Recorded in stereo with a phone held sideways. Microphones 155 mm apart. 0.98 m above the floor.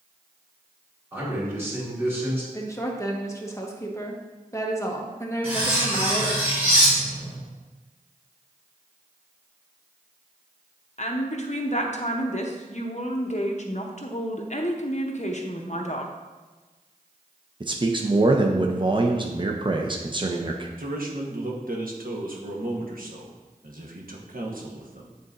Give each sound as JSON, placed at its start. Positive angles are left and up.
{"t": 1.1, "sound": "a man speaking", "side_deg": -15, "distance_m": 2.5}
{"t": 2.5, "sound": "a woman speaking", "side_deg": 20, "distance_m": 0.9}
{"t": 5.4, "sound": "cutlery clinking", "side_deg": -10, "distance_m": 2.0}
{"t": 11.0, "sound": "a woman speaking", "side_deg": 50, "distance_m": 0.7}
{"t": 17.6, "sound": "a man speaking", "side_deg": -35, "distance_m": 0.6}
{"t": 20.8, "sound": "a man speaking", "side_deg": -70, "distance_m": 1.2}